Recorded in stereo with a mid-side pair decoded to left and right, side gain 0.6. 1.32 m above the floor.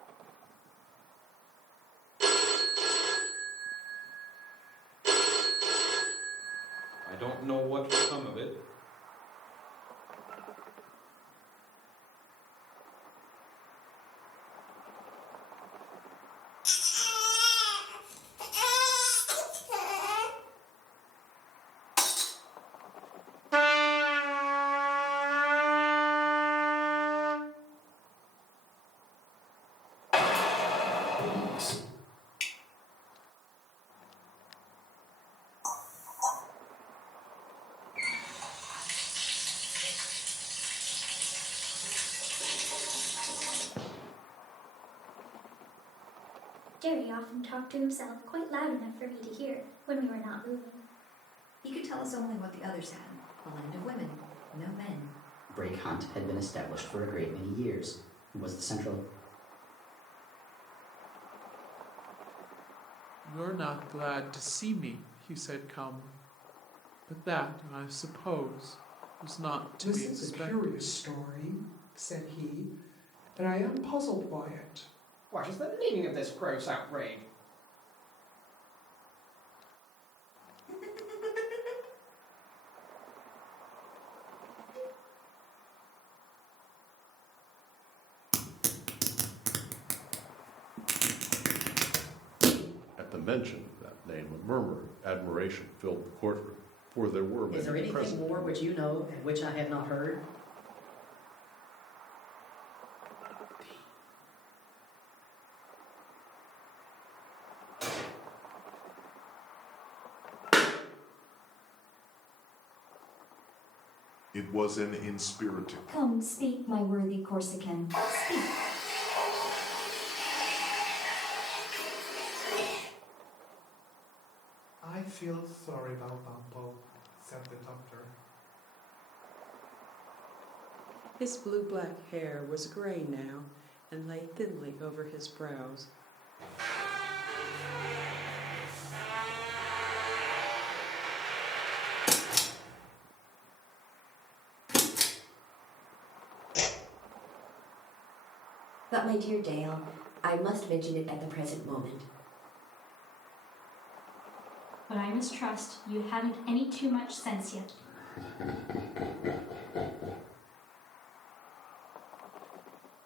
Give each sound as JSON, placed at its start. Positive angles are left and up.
{"t": 2.2, "sound": "a phone ringing", "azimuth_deg": -60, "distance_m": 0.9}
{"t": 7.1, "sound": "a man speaking", "azimuth_deg": -35, "distance_m": 1.0}
{"t": 16.6, "sound": "a baby crying", "azimuth_deg": 65, "distance_m": 0.8}
{"t": 22.0, "sound": "breaking glass", "azimuth_deg": 30, "distance_m": 1.5}
{"t": 23.5, "sound": "a trumpet", "azimuth_deg": -20, "distance_m": 1.0}
{"t": 30.1, "sound": "a drill", "azimuth_deg": 45, "distance_m": 1.9}
{"t": 32.4, "sound": "dripping", "azimuth_deg": 50, "distance_m": 0.8}
{"t": 35.6, "sound": "knocking", "azimuth_deg": 30, "distance_m": 1.3}
{"t": 38.0, "sound": "a running tap", "azimuth_deg": -25, "distance_m": 1.9}
{"t": 43.8, "sound": "a gunshot", "azimuth_deg": -5, "distance_m": 0.5}
{"t": 46.8, "sound": "a woman speaking", "azimuth_deg": -65, "distance_m": 0.8}
{"t": 51.6, "sound": "a woman speaking", "azimuth_deg": 50, "distance_m": 1.1}
{"t": 55.5, "sound": "a man speaking", "azimuth_deg": -5, "distance_m": 1.4}
{"t": 63.2, "sound": "a woman speaking", "azimuth_deg": -15, "distance_m": 0.5}
{"t": 69.8, "sound": "a woman speaking", "azimuth_deg": 40, "distance_m": 1.8}
{"t": 75.3, "sound": "a man speaking", "azimuth_deg": -25, "distance_m": 1.0}
{"t": 80.7, "sound": "laughter", "azimuth_deg": 40, "distance_m": 2.0}
{"t": 84.7, "sound": "a cowbell", "azimuth_deg": -30, "distance_m": 1.7}
{"t": 88.3, "sound": "tearing paper", "azimuth_deg": -45, "distance_m": 0.5}
{"t": 93.0, "sound": "a man speaking", "azimuth_deg": -60, "distance_m": 0.5}
{"t": 97.5, "sound": "a man speaking", "azimuth_deg": 65, "distance_m": 1.1}
{"t": 103.6, "sound": "whispering", "azimuth_deg": 10, "distance_m": 1.5}
{"t": 107.8, "sound": "a gunshot", "azimuth_deg": -15, "distance_m": 1.4}
{"t": 110.5, "sound": "a pop", "azimuth_deg": 0, "distance_m": 0.9}
{"t": 114.3, "sound": "a man speaking", "azimuth_deg": 25, "distance_m": 0.8}
{"t": 115.9, "sound": "a woman speaking", "azimuth_deg": 40, "distance_m": 2.0}
{"t": 117.9, "sound": "a running tap", "azimuth_deg": 45, "distance_m": 1.4}
{"t": 124.8, "sound": "a man speaking", "azimuth_deg": 50, "distance_m": 1.4}
{"t": 131.2, "sound": "a woman speaking", "azimuth_deg": -30, "distance_m": 0.6}
{"t": 136.4, "sound": "a squeak", "azimuth_deg": -55, "distance_m": 0.8}
{"t": 142.1, "sound": "a camera shutter", "azimuth_deg": 15, "distance_m": 1.3}
{"t": 146.6, "sound": "a whoosh", "azimuth_deg": 65, "distance_m": 0.7}
{"t": 148.9, "sound": "a woman speaking", "azimuth_deg": -70, "distance_m": 0.9}
{"t": 154.9, "sound": "a woman speaking", "azimuth_deg": 40, "distance_m": 2.0}
{"t": 157.7, "sound": "laughter", "azimuth_deg": 65, "distance_m": 0.6}